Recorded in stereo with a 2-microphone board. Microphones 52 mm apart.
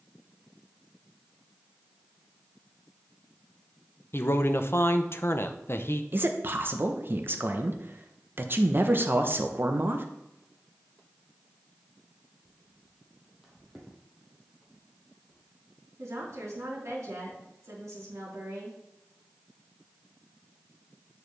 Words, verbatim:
He wrote in a fine turn-out that he... "Is it possible," he exclaimed, "that you never saw a silkworm moth?" "The doctor is not in bed yet," said Missus Melbury.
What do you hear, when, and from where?
4.1 s a man speaking: 50° left (ahead or behind), 0.6 m
6.1 s a man speaking: 45° right (ahead or behind), 0.8 m
12.4 s footsteps: 15° right (ahead or behind), 1.3 m; by 15.4 s 5° left (ahead or behind), 3 m
16.0 s a woman speaking: 80° right, 3 m